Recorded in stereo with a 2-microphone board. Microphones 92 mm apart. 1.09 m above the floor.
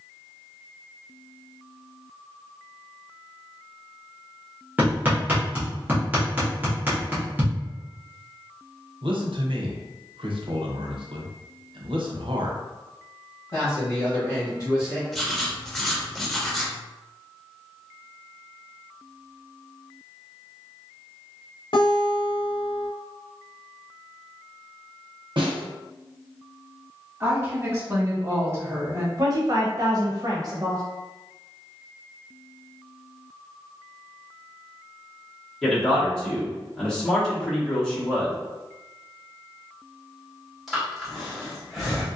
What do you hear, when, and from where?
4.8 s hammering: 20° right (ahead or behind), 1.2 m
9.0 s a man speaking: 70° right (ahead or behind), 0.7 m
13.5 s a man speaking: 40° left (ahead or behind), 1.5 m
15.1 s writing: centre (ahead or behind), 0.6 m
21.7 s a guitar: 70° left (ahead or behind), 0.7 m
25.4 s a snare drum: 65° right (ahead or behind), 0.7 m
27.2 s a woman speaking: 25° right (ahead or behind), 1.3 m
29.2 s a woman speaking: 45° right (ahead or behind), 0.7 m
35.6 s a man speaking: 10° left (ahead or behind), 1.7 m
40.7 s breathing: centre (ahead or behind), 1.9 m